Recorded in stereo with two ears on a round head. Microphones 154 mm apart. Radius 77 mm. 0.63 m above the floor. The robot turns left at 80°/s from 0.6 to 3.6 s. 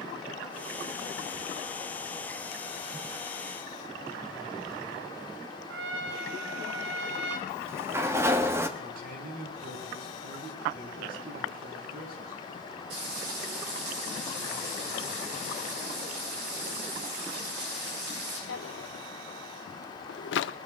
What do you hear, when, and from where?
5.7 s a trumpet: 75° right (ahead or behind), 1.6 m
7.5 s a sliding door: 15° right (ahead or behind), 1.2 m
8.8 s a man speaking: 55° right (ahead or behind), 4.5 m
12.9 s frying: 70° right (ahead or behind), 10 m
18.5 s a drawer: 75° left (ahead or behind), 0.6 m